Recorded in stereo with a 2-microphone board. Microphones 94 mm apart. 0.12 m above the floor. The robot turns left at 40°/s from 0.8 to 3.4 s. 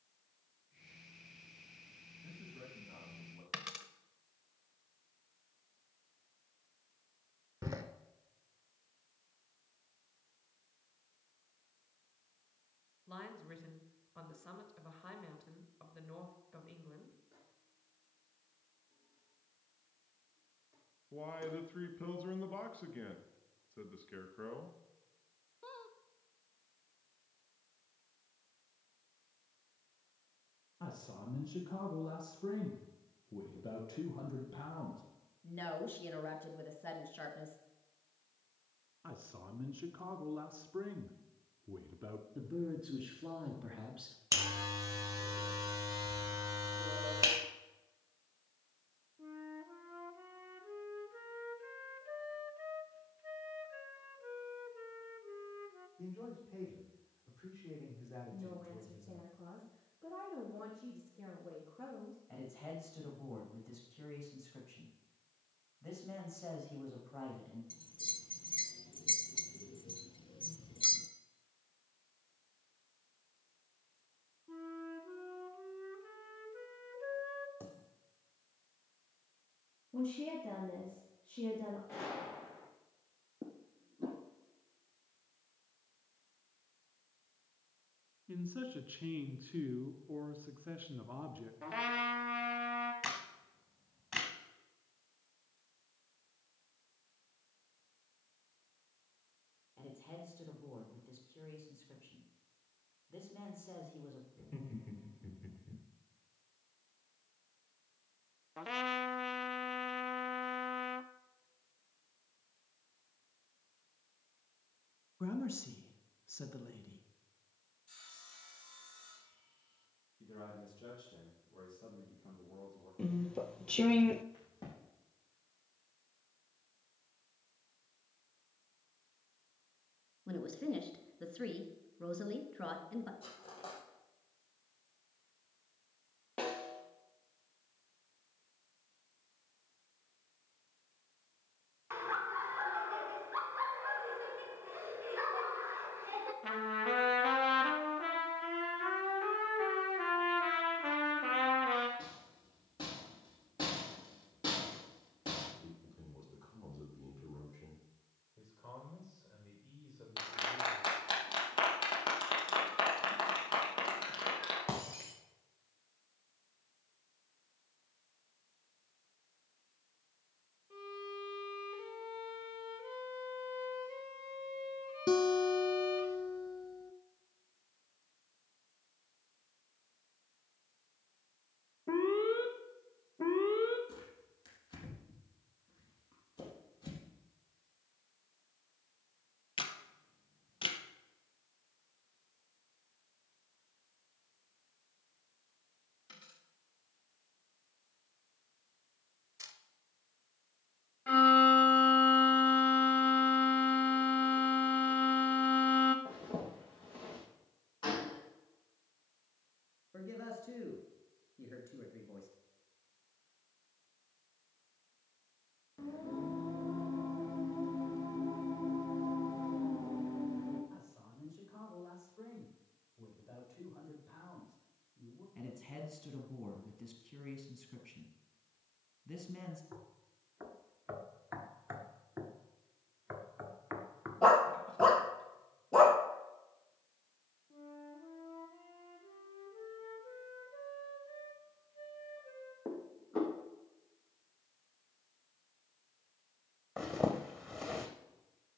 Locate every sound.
2.2 s a man speaking: 160° right, 6 m; by 3.4 s 150° left, 6 m
3.5 s a dropped coin: 5° right (ahead or behind), 1.3 m
7.6 s a door slam: 30° right (ahead or behind), 1.0 m
13.1 s a woman speaking: 5° left (ahead or behind), 2 m
17.3 s a microwave: 30° right (ahead or behind), 4.5 m
21.1 s a man speaking: 15° left (ahead or behind), 1.4 m
25.6 s a squeak: 10° left (ahead or behind), 0.9 m
30.8 s a man speaking: 45° left (ahead or behind), 2 m
35.4 s a woman speaking: 25° left (ahead or behind), 1.9 m
39.0 s a man speaking: 20° right (ahead or behind), 1.1 m
42.4 s a man speaking: 10° right (ahead or behind), 1.5 m
44.3 s a buzzer: 35° right (ahead or behind), 1.8 m
49.2 s a flute: 15° right (ahead or behind), 1.1 m
56.0 s a man speaking: 35° left (ahead or behind), 6 m
58.3 s a woman speaking: 10° left (ahead or behind), 4 m
62.3 s a man speaking: 25° left (ahead or behind), 6 m
67.7 s a bell: 60° left (ahead or behind), 0.7 m
74.5 s a flute: 10° right (ahead or behind), 1.3 m
77.6 s a dropped coin: 20° left (ahead or behind), 2 m
79.9 s a woman speaking: 15° left (ahead or behind), 7 m
81.9 s a gunshot: 25° left (ahead or behind), 7 m
83.4 s dishes clattering: 40° right (ahead or behind), 2.5 m
88.3 s a man speaking: 20° right (ahead or behind), 1.1 m
91.6 s a trumpet: 10° right (ahead or behind), 1.9 m
93.0 s a camera shutter: 5° left (ahead or behind), 2 m
99.8 s a man speaking: 25° left (ahead or behind), 3.5 m
104.4 s laughter: 15° left (ahead or behind), 2.5 m
108.6 s a trumpet: 5° right (ahead or behind), 0.6 m
115.2 s a woman speaking: 25° left (ahead or behind), 1.4 m
117.9 s sawing: 10° left (ahead or behind), 3 m
120.2 s a man speaking: 55° left (ahead or behind), 3 m
123.0 s chewing: 10° left (ahead or behind), 0.6 m
124.3 s a crack: 55° left (ahead or behind), 6 m
130.3 s a woman speaking: 10° left (ahead or behind), 1.9 m
133.2 s cutlery clinking: 75° left (ahead or behind), 3.5 m
136.4 s a snare drum: 15° left (ahead or behind), 3 m
141.9 s laughter: 25° right (ahead or behind), 1.2 m
146.4 s a trumpet: centre (ahead or behind), 3 m
152.0 s a rattle: 50° left (ahead or behind), 8 m
155.6 s a man speaking: 30° left (ahead or behind), 5.5 m
158.4 s a man speaking: 30° left (ahead or behind), 7.5 m
160.2 s a clap: 60° left (ahead or behind), 3 m
164.7 s breaking glass: 25° left (ahead or behind), 3 m
170.7 s a violin: 15° right (ahead or behind), 4 m
175.1 s a guitar: 50° left (ahead or behind), 0.8 m
181.9 s an alarm: 40° left (ahead or behind), 1.2 m
183.9 s tearing paper: 50° left (ahead or behind), 4 m
189.6 s a camera shutter: 65° left (ahead or behind), 1.2 m
196.1 s a dropped coin: 55° left (ahead or behind), 7.5 m
199.4 s a camera shutter: 30° right (ahead or behind), 1.1 m
201.1 s a violin: 20° left (ahead or behind), 0.9 m
206.1 s a zipper: 20° left (ahead or behind), 4 m
207.8 s a gunshot: 50° left (ahead or behind), 6.5 m
209.9 s a man speaking: 25° left (ahead or behind), 2 m
215.8 s singing: 35° left (ahead or behind), 2 m
220.7 s a man speaking: 30° left (ahead or behind), 6 m
225.3 s a man speaking: 5° left (ahead or behind), 2.5 m
229.7 s knocking: 25° right (ahead or behind), 1.3 m
234.2 s a dog barking: 10° left (ahead or behind), 1.7 m
237.5 s a flute: 70° left (ahead or behind), 3 m
242.7 s dishes clattering: 10° left (ahead or behind), 3.5 m
246.8 s a zipper: 5° left (ahead or behind), 1.7 m